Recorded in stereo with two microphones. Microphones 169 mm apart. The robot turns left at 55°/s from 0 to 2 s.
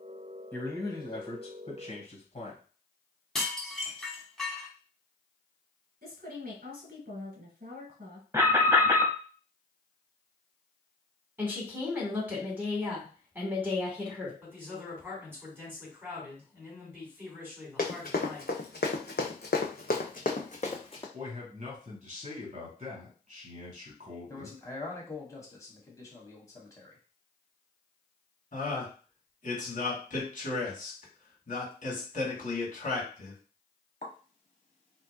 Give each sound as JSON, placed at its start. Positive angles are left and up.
{"t": 0.5, "sound": "a man speaking", "azimuth_deg": 165, "distance_m": 1.5}
{"t": 3.4, "sound": "dishes clattering", "side_deg": 5, "distance_m": 1.1}
{"t": 6.0, "sound": "a woman speaking", "side_deg": -60, "distance_m": 1.8}
{"t": 8.3, "sound": "an alarm", "side_deg": -15, "distance_m": 0.8}
{"t": 11.4, "sound": "a woman speaking", "side_deg": -10, "distance_m": 2.5}
{"t": 14.4, "sound": "a man speaking", "side_deg": -10, "distance_m": 2.5}
{"t": 17.8, "sound": "running footsteps", "side_deg": 60, "distance_m": 1.6}
{"t": 21.1, "sound": "a man speaking", "side_deg": -45, "distance_m": 2.0}
{"t": 24.3, "sound": "a man speaking", "side_deg": 20, "distance_m": 1.5}
{"t": 28.5, "sound": "a man speaking", "side_deg": 50, "distance_m": 2.0}
{"t": 34.0, "sound": "a pop", "side_deg": 50, "distance_m": 0.9}